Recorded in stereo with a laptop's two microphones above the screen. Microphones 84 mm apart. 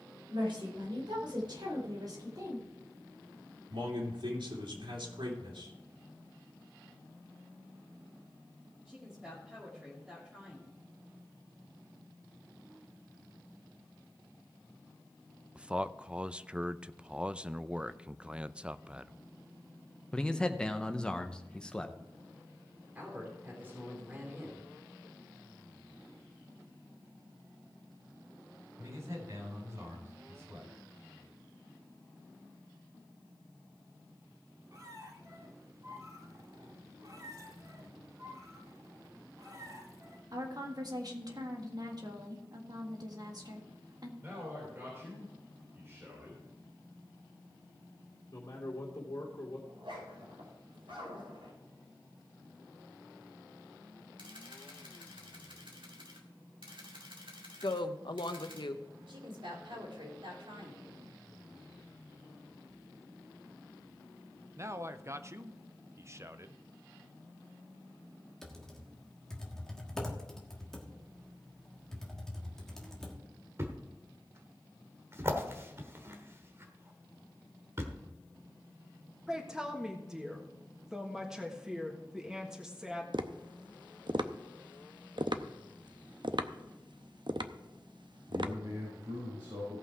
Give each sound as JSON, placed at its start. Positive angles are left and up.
{"t": 0.3, "sound": "a woman speaking", "side_deg": -70, "distance_m": 4.0}
{"t": 3.7, "sound": "a man speaking", "side_deg": -75, "distance_m": 3.5}
{"t": 8.9, "sound": "a woman speaking", "side_deg": -15, "distance_m": 2.5}
{"t": 15.6, "sound": "a man speaking", "side_deg": -15, "distance_m": 0.5}
{"t": 20.1, "sound": "a man speaking", "side_deg": 10, "distance_m": 0.7}
{"t": 22.9, "sound": "a man speaking", "side_deg": -20, "distance_m": 3.5}
{"t": 28.8, "sound": "a man speaking", "side_deg": -35, "distance_m": 5.0}
{"t": 34.7, "sound": "a squeak", "side_deg": -45, "distance_m": 2.0}
{"t": 40.3, "sound": "a woman speaking", "side_deg": -50, "distance_m": 1.7}
{"t": 44.2, "sound": "a man speaking", "side_deg": -30, "distance_m": 3.5}
{"t": 48.3, "sound": "a man speaking", "side_deg": 45, "distance_m": 3.0}
{"t": 49.7, "sound": "a zipper", "side_deg": -85, "distance_m": 5.5}
{"t": 54.2, "sound": "a camera shutter", "side_deg": -80, "distance_m": 2.0}
{"t": 57.6, "sound": "a woman speaking", "side_deg": 65, "distance_m": 0.9}
{"t": 59.1, "sound": "a woman speaking", "side_deg": -80, "distance_m": 3.5}
{"t": 64.6, "sound": "a man speaking", "side_deg": -35, "distance_m": 0.6}
{"t": 68.4, "sound": "typing on a keyboard", "side_deg": 5, "distance_m": 1.4}
{"t": 73.6, "sound": "a thud", "side_deg": -30, "distance_m": 1.2}
{"t": 79.3, "sound": "a woman speaking", "side_deg": -5, "distance_m": 1.5}
{"t": 83.1, "sound": "tapping", "side_deg": -65, "distance_m": 0.6}
{"t": 88.3, "sound": "a man speaking", "side_deg": -60, "distance_m": 4.5}